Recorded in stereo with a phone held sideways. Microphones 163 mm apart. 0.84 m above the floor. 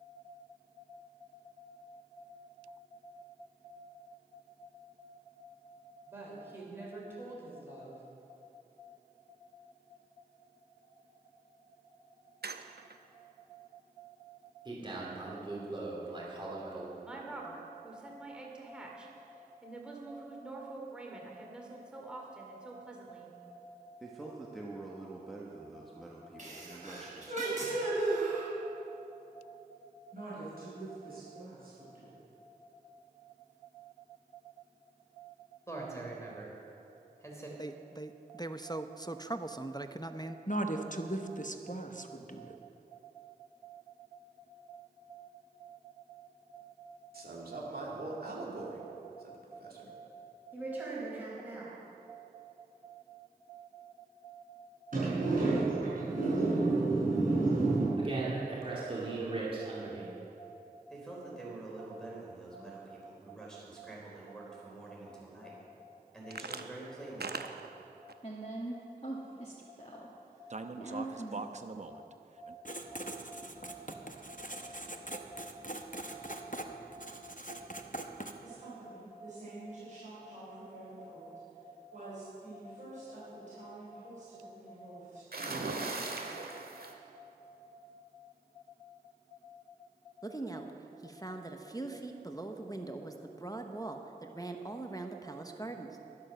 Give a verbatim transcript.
But he never told his love. Deep down on the blue globe, like hollow metal. My Robert, who sent my egg to hatch, in the bosom of whose Norfolk raiment I have nestled so often and so pleasantly. They felt that they were a little better than those metal people who rushed. Not yet to lift this glass would do. Florence, I remember, had said they, they, they were so, so troublesome that I could not man. Not if to lift this brass would do it. Sums up my whole allegory, said the professor. You return in half an hour. Again, I pressed the lean ribs under me. They felt that they were a little better than those metal people who rushed and scrambled and worked from morning until night. And they showed very plainly. And then, oh, Mister Bell. Diamond was off his box in a moment. And Looking out, he found that a few feet below the window was the broad wall that ran all around the palace gardens.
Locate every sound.
6.1 s a woman speaking: 15° right (ahead or behind), 3.5 m
12.4 s a squeak: 75° right (ahead or behind), 0.6 m
14.7 s a man speaking: 30° right (ahead or behind), 3.5 m
17.0 s a woman speaking: 5° right (ahead or behind), 2 m
24.0 s a man speaking: centre (ahead or behind), 1.2 m
26.4 s a sneeze: 50° right (ahead or behind), 5 m
30.1 s a woman speaking: 65° right (ahead or behind), 5.5 m
35.7 s a man speaking: 15° left (ahead or behind), 3 m
37.6 s a man speaking: 25° left (ahead or behind), 0.5 m
40.5 s a woman speaking: 50° left (ahead or behind), 0.8 m
47.1 s a man speaking: 65° right (ahead or behind), 2.5 m
50.5 s a woman speaking: 10° right (ahead or behind), 4.5 m
54.9 s a sliding door: 55° right (ahead or behind), 5 m
58.0 s a man speaking: 35° right (ahead or behind), 2 m
60.9 s a man speaking: 5° left (ahead or behind), 4 m
66.3 s a crack: 75° right (ahead or behind), 0.7 m
68.2 s a woman speaking: 35° left (ahead or behind), 1.3 m
70.5 s a man speaking: 45° right (ahead or behind), 0.7 m
72.7 s writing: 55° left (ahead or behind), 0.8 m
78.4 s a woman speaking: 50° right (ahead or behind), 4.5 m
85.3 s a splash: 65° right (ahead or behind), 1.3 m
90.2 s a woman speaking: 20° left (ahead or behind), 0.9 m